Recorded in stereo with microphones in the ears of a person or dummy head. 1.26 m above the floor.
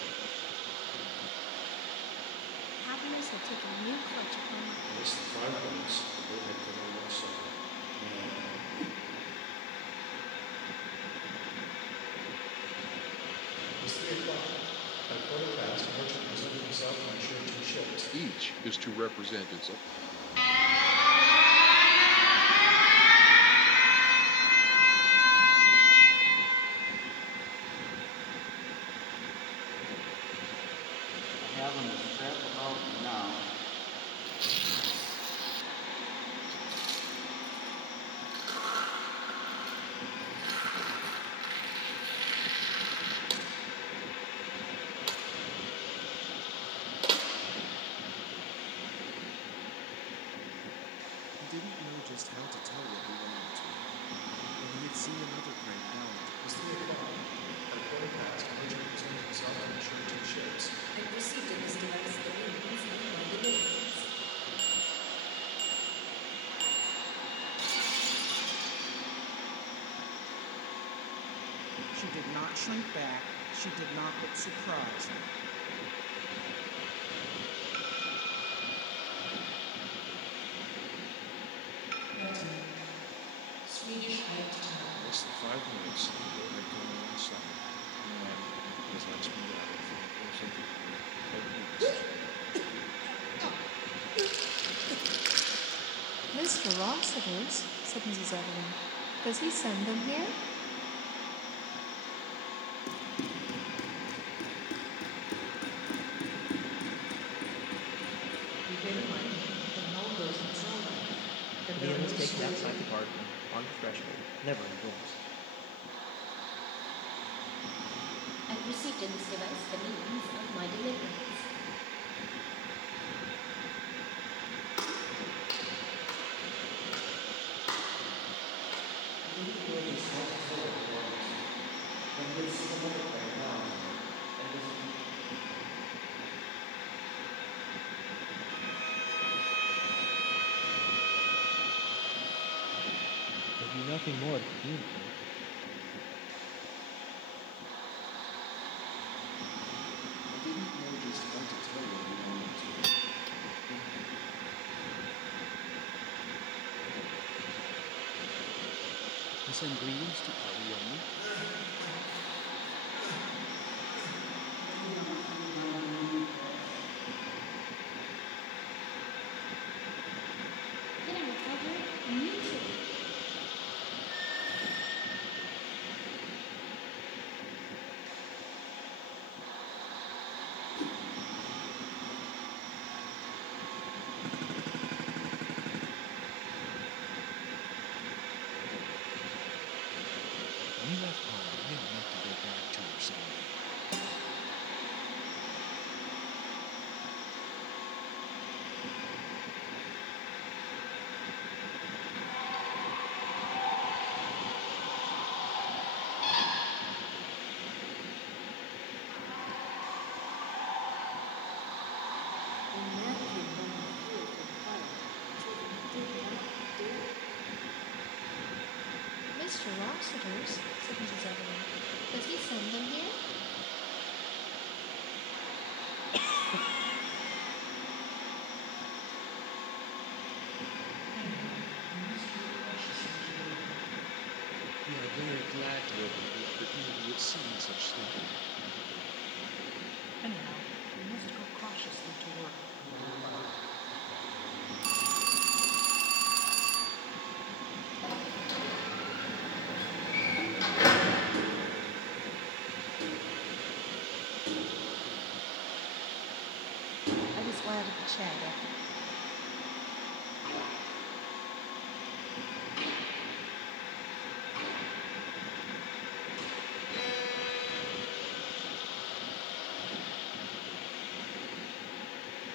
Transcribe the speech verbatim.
Cavaliers have taken a new clutch upon my head. It's five minutes. The ball head from on one side. It's three o'clock. At quarter past, Merchant presented himself on short two ships. Each is to represent itself. Having a strap about now. He didn't know just how to tell what he wanted to. When he had seen another crank down, it was three o'clock. At a quarter past, Merchant presented himself on the shore two ships. I received in this device the readings of my deliverance. She did not shrink back. She did not look surprised. Swedish Red Tower. Less than five minutes. The boat had gone on one side. And as I speed out, I think it was something. Mister Rossiter's, said Missus Evelyn. Does he send them here? You better mind, the hell goes inside. The man was taken outside the garden, on the threshold, never indoors. I've received in this device the means of my deliverance. There'll be nothing more to communicate. I didn't know just how to tell you what we wanted to. I send greetings to Arione. Can I recover? Me too. We left home, we had meant to go back to her someday. And that came from the fuel from fire, so they did not dare. Mister Rossiter's, said Missus Evelyn. Does he send them here? We are very glad to overlook that you have seen such stuff. Anyhow, we must go cautiously to work. I was glad of the chat after.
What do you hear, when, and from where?
2.8 s a woman speaking: 80° left, 1.1 m
4.9 s a man speaking: 40° right (ahead or behind), 3.5 m
8.8 s a whoosh: 15° right (ahead or behind), 1.0 m
13.8 s a man speaking: 50° left (ahead or behind), 6.5 m
18.1 s a man speaking: 5° left (ahead or behind), 0.5 m
19.9 s an alarm: 70° left (ahead or behind), 4 m
31.4 s a man speaking: 5° left (ahead or behind), 3 m
34.2 s tearing paper: 25° right (ahead or behind), 0.6 m
36.7 s a crack: 20° right (ahead or behind), 2 m
43.3 s a drawer: 25° right (ahead or behind), 1.8 m
51.4 s a man speaking: 65° right (ahead or behind), 0.9 m
56.4 s a man speaking: 85° right, 4.5 m
61.0 s a woman speaking: 65° right (ahead or behind), 4 m
63.4 s a bicycle bell: 25° right (ahead or behind), 2.5 m
67.6 s breaking glass: 35° right (ahead or behind), 2 m
71.9 s a woman speaking: 55° right (ahead or behind), 1.1 m
77.7 s an alarm: 65° right (ahead or behind), 3.5 m
82.2 s a woman speaking: 70° left (ahead or behind), 8 m
85.0 s a man speaking: 60° right (ahead or behind), 1.6 m
91.8 s a shout: 50° right (ahead or behind), 1.1 m
94.2 s crumpling: 55° right (ahead or behind), 4.5 m
96.3 s a woman speaking: 15° right (ahead or behind), 1.3 m
102.9 s running footsteps: 60° left (ahead or behind), 3.5 m; by 108.5 s 75° left (ahead or behind), 5 m
108.7 s a woman speaking: centre (ahead or behind), 4.5 m
111.8 s a man speaking: 40° left (ahead or behind), 0.8 m
118.5 s a woman speaking: centre (ahead or behind), 3 m
124.8 s a clap: 20° left (ahead or behind), 3.5 m
129.3 s a man speaking: 30° right (ahead or behind), 6.5 m
138.5 s a violin: 80° right, 4.5 m
143.6 s a man speaking: 30° left (ahead or behind), 0.5 m
150.3 s a man speaking: 55° left (ahead or behind), 2.5 m
152.8 s a bell: 70° right (ahead or behind), 0.8 m
159.5 s a man speaking: 5° left (ahead or behind), 0.6 m
161.2 s crying: 70° left (ahead or behind), 4 m
164.6 s a man speaking: 55° left (ahead or behind), 6 m
171.1 s a woman speaking: 40° left (ahead or behind), 2.5 m
174.1 s a squeak: 5° right (ahead or behind), 3.5 m
180.8 s a whoosh: 75° left (ahead or behind), 1.9 m
184.2 s a gunshot: 50° right (ahead or behind), 0.6 m
190.8 s a man speaking: 40° right (ahead or behind), 0.6 m
193.9 s a guitar: 40° right (ahead or behind), 2.5 m
202.1 s a bird: 45° left (ahead or behind), 4.5 m
209.1 s a bird: 70° left (ahead or behind), 6 m
212.7 s a woman speaking: 60° right (ahead or behind), 3 m
219.3 s a woman speaking: 35° left (ahead or behind), 1.5 m
226.1 s a cough: 40° left (ahead or behind), 0.9 m
231.2 s a woman speaking: 5° left (ahead or behind), 8 m
234.9 s a man speaking: 45° right (ahead or behind), 1.3 m
240.2 s a woman speaking: 10° left (ahead or behind), 1.9 m
242.8 s a man speaking: 55° left (ahead or behind), 5.5 m
244.8 s a phone ringing: 70° right (ahead or behind), 0.5 m
248.0 s a sliding door: 20° left (ahead or behind), 2 m
251.3 s tapping: 75° right (ahead or behind), 3.5 m
257.4 s a woman speaking: 15° right (ahead or behind), 1.4 m
260.4 s hammering: 65° left (ahead or behind), 9.5 m
266.9 s a violin: 55° left (ahead or behind), 0.9 m